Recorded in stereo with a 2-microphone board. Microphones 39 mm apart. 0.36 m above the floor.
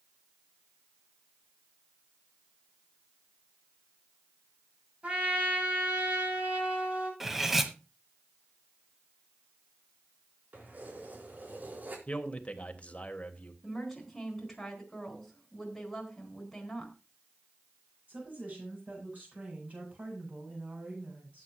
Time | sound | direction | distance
5.0 | a trumpet | 30° right (ahead or behind) | 6.5 m
7.2 | cutlery clinking | 5° right (ahead or behind) | 1.1 m
10.5 | keys jangling | 45° right (ahead or behind) | 3.5 m
12.1 | a man speaking | 35° left (ahead or behind) | 1.5 m
13.6 | a woman speaking | 5° left (ahead or behind) | 4 m
18.1 | a woman speaking | 45° right (ahead or behind) | 8.5 m